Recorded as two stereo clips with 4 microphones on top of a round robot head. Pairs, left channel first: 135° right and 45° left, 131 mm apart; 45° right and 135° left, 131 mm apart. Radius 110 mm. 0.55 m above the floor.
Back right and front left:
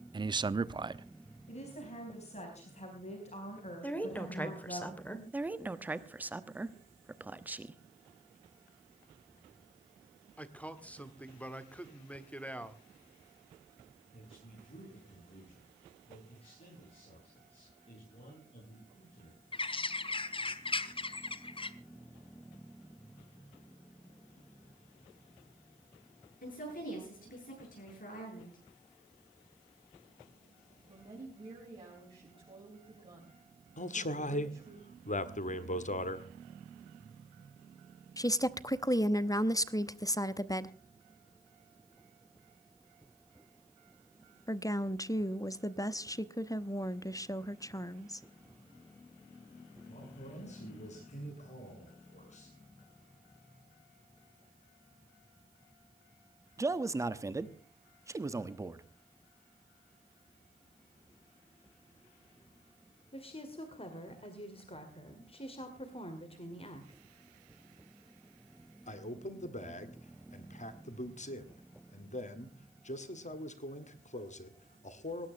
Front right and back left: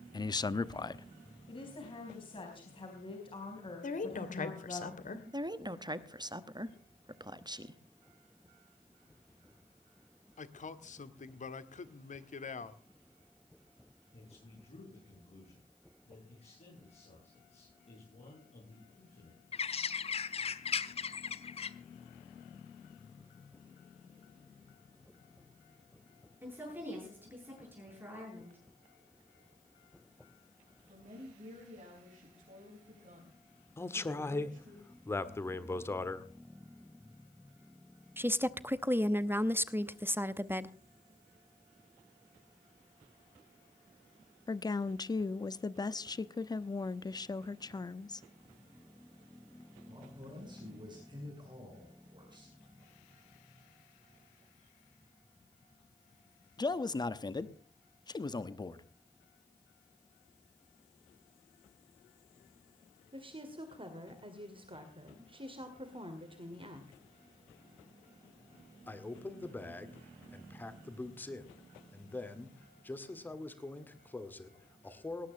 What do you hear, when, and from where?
0.1 s a man speaking: straight ahead, 0.8 m
1.5 s a woman speaking: 95° right, 4 m
3.8 s a woman speaking: 55° right, 2.5 m
5.3 s a woman speaking: 115° left, 1.3 m
10.4 s a man speaking: 55° right, 1.5 m
14.1 s a man speaking: 90° right, 9.5 m
19.5 s a bird: 85° right, 1.1 m
26.4 s a woman speaking: 150° right, 9.5 m
30.9 s a woman speaking: 100° left, 5 m
33.8 s a man speaking: 115° right, 1.5 m
38.2 s a woman speaking: 165° right, 1.0 m
44.5 s a woman speaking: 85° right, 0.8 m
49.9 s a man speaking: 170° right, 8.5 m
56.6 s a man speaking: 10° right, 1.3 m
63.1 s a woman speaking: straight behind, 2 m
68.9 s a man speaking: 120° right, 1.8 m